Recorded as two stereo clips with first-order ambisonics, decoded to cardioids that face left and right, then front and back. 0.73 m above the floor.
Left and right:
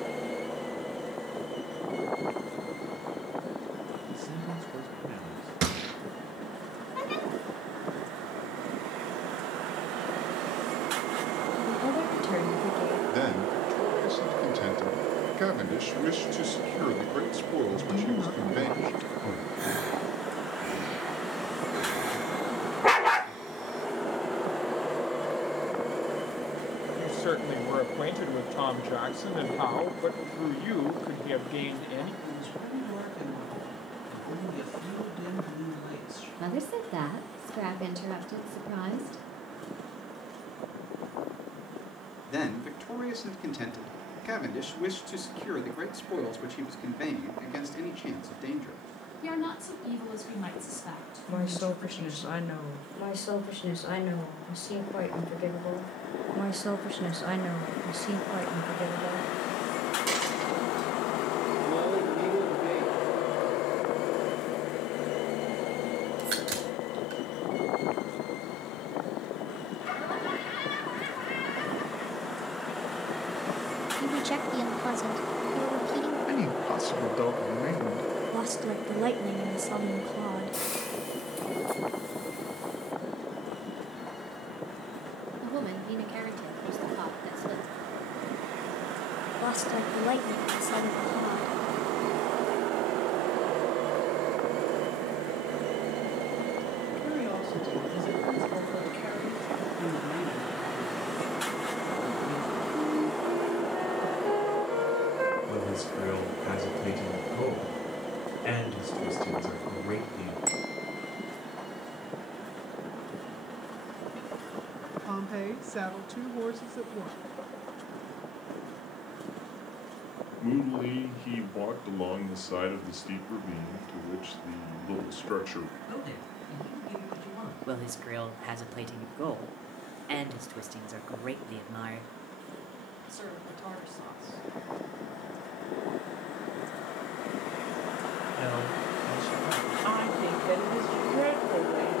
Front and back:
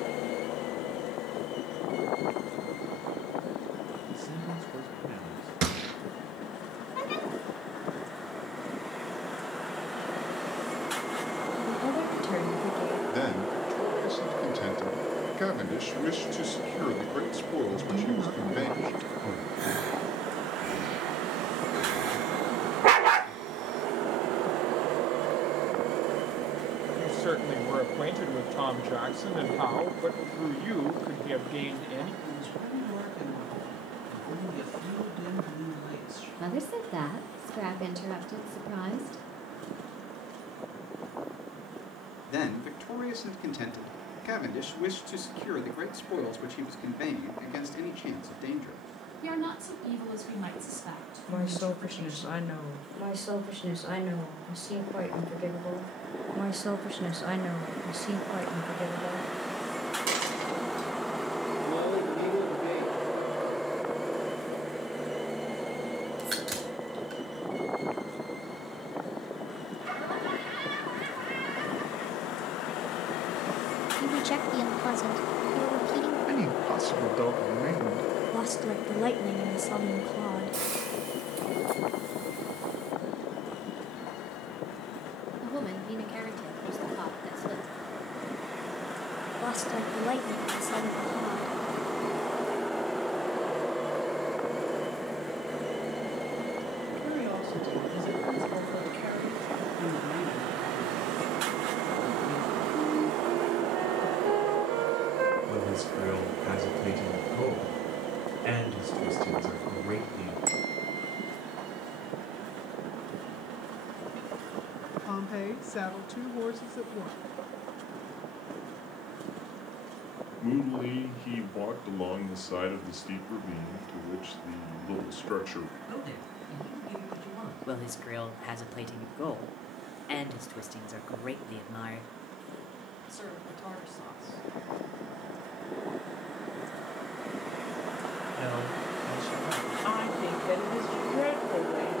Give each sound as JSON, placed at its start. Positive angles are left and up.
{"t": 4.1, "sound": "a man speaking", "azimuth_deg": -125, "distance_m": 0.5}
{"t": 5.6, "sound": "a gunshot", "azimuth_deg": -135, "distance_m": 1.9}
{"t": 7.0, "sound": "a giggle", "azimuth_deg": 25, "distance_m": 1.9}
{"t": 11.7, "sound": "a woman speaking", "azimuth_deg": 45, "distance_m": 1.0}
{"t": 13.1, "sound": "a man speaking", "azimuth_deg": -85, "distance_m": 1.3}
{"t": 17.7, "sound": "a man speaking", "azimuth_deg": 115, "distance_m": 0.6}
{"t": 19.6, "sound": "a gasp", "azimuth_deg": -150, "distance_m": 3.5}
{"t": 22.8, "sound": "a dog barking", "azimuth_deg": 175, "distance_m": 0.8}
{"t": 27.0, "sound": "a woman speaking", "azimuth_deg": 110, "distance_m": 0.9}
{"t": 32.2, "sound": "a woman speaking", "azimuth_deg": 175, "distance_m": 6.0}
{"t": 36.4, "sound": "a woman speaking", "azimuth_deg": -125, "distance_m": 1.1}
{"t": 42.3, "sound": "a man speaking", "azimuth_deg": 15, "distance_m": 1.7}
{"t": 49.2, "sound": "a woman speaking", "azimuth_deg": 160, "distance_m": 4.5}
{"t": 51.3, "sound": "a woman speaking", "azimuth_deg": 50, "distance_m": 0.8}
{"t": 53.0, "sound": "a woman speaking", "azimuth_deg": 105, "distance_m": 2.0}
{"t": 56.4, "sound": "a woman speaking", "azimuth_deg": -125, "distance_m": 0.8}
{"t": 60.1, "sound": "a dropped coin", "azimuth_deg": -160, "distance_m": 3.0}
{"t": 61.6, "sound": "a man speaking", "azimuth_deg": 175, "distance_m": 6.5}
{"t": 66.2, "sound": "a crack", "azimuth_deg": -115, "distance_m": 3.0}
{"t": 69.8, "sound": "laughter", "azimuth_deg": 125, "distance_m": 3.0}
{"t": 73.9, "sound": "a woman speaking", "azimuth_deg": -15, "distance_m": 0.5}
{"t": 76.3, "sound": "a man speaking", "azimuth_deg": 115, "distance_m": 0.5}
{"t": 78.3, "sound": "a woman speaking", "azimuth_deg": -55, "distance_m": 0.8}
{"t": 80.5, "sound": "a hiss", "azimuth_deg": 165, "distance_m": 2.0}
{"t": 85.4, "sound": "a woman speaking", "azimuth_deg": -90, "distance_m": 1.1}
{"t": 89.4, "sound": "a woman speaking", "azimuth_deg": 75, "distance_m": 1.3}
{"t": 97.0, "sound": "a woman speaking", "azimuth_deg": 165, "distance_m": 3.5}
{"t": 99.8, "sound": "a man speaking", "azimuth_deg": 165, "distance_m": 4.5}
{"t": 102.7, "sound": "a flute", "azimuth_deg": -165, "distance_m": 3.5}
{"t": 105.5, "sound": "a man speaking", "azimuth_deg": 155, "distance_m": 3.0}
{"t": 110.5, "sound": "a bell", "azimuth_deg": 180, "distance_m": 7.0}
{"t": 115.1, "sound": "a woman speaking", "azimuth_deg": -30, "distance_m": 0.6}
{"t": 120.4, "sound": "a man speaking", "azimuth_deg": 50, "distance_m": 1.3}
{"t": 125.9, "sound": "a man speaking", "azimuth_deg": 135, "distance_m": 5.5}
{"t": 127.7, "sound": "a man speaking", "azimuth_deg": -55, "distance_m": 0.9}
{"t": 133.1, "sound": "a woman speaking", "azimuth_deg": -95, "distance_m": 2.0}
{"t": 138.4, "sound": "a man speaking", "azimuth_deg": 115, "distance_m": 3.0}
{"t": 139.8, "sound": "a woman speaking", "azimuth_deg": -70, "distance_m": 0.8}